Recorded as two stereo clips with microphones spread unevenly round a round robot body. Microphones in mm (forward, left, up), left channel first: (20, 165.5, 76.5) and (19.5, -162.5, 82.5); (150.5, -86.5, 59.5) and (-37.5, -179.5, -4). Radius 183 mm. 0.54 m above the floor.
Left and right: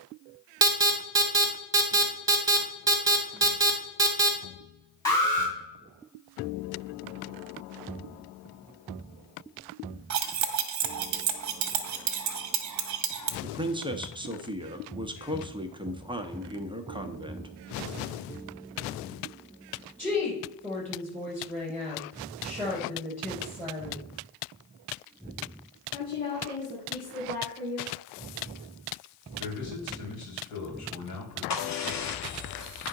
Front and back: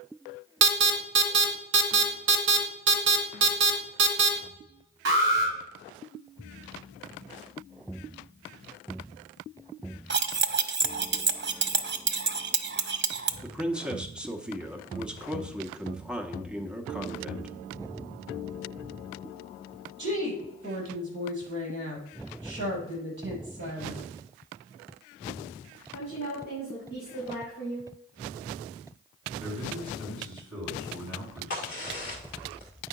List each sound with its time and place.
0.6 s an alarm: 170° right, 1.6 m
5.0 s an alarm: 170° left, 3.5 m
10.1 s cutlery clinking: 130° right, 0.9 m
13.4 s a man speaking: 145° right, 0.7 m
20.0 s a woman speaking: 175° left, 3.5 m
25.9 s a woman speaking: 155° left, 4.5 m
29.4 s a man speaking: 125° left, 4 m
31.5 s a crack: 90° left, 1.7 m